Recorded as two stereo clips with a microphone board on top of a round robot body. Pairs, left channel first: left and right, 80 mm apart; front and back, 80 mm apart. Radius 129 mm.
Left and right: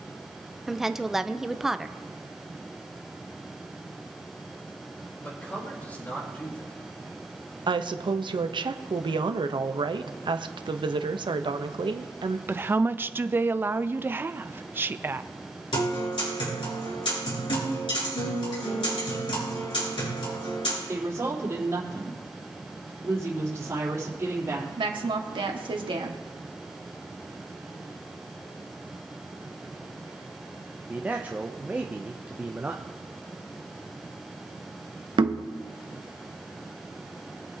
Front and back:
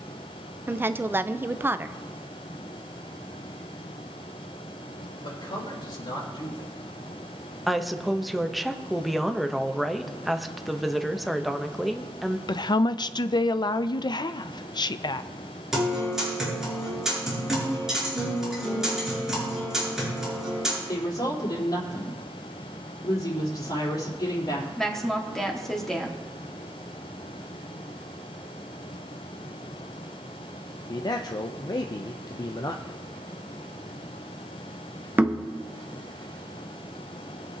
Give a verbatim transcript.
From ten to eleven, he would potter. But color does not do that. I suppose your check will be honored, all right, asked the visitor sardonically. And but how much do they allow you to have? She asked. It resulted in nothing. Lizzie was desirous of getting back. Maximoff danced his dance. Be natural, maybe to be monotonous.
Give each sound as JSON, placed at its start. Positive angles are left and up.
{"t": 0.7, "sound": "a woman speaking", "azimuth_deg": -170, "distance_m": 0.7}
{"t": 5.2, "sound": "a man speaking", "azimuth_deg": 20, "distance_m": 4.0}
{"t": 7.7, "sound": "a woman speaking", "azimuth_deg": -90, "distance_m": 1.0}
{"t": 12.5, "sound": "a woman speaking", "azimuth_deg": -25, "distance_m": 0.6}
{"t": 15.7, "sound": "a guitar", "azimuth_deg": 95, "distance_m": 6.5}
{"t": 20.9, "sound": "a woman speaking", "azimuth_deg": -30, "distance_m": 3.5}
{"t": 24.8, "sound": "a woman speaking", "azimuth_deg": -85, "distance_m": 1.9}
{"t": 30.8, "sound": "a man speaking", "azimuth_deg": -20, "distance_m": 0.7}
{"t": 35.2, "sound": "knocking", "azimuth_deg": -110, "distance_m": 0.8}